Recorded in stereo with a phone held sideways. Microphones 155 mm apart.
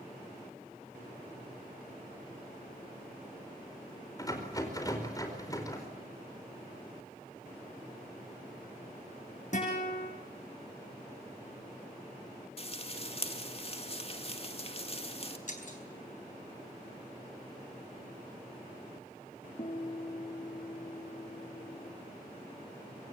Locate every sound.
4.2 s a rattle: 25° left (ahead or behind), 4.5 m
9.5 s a guitar: 50° left (ahead or behind), 9.5 m
12.6 s frying: 40° left (ahead or behind), 2 m
15.5 s breaking glass: 55° left (ahead or behind), 4 m
19.6 s a guitar: 45° left (ahead or behind), 2 m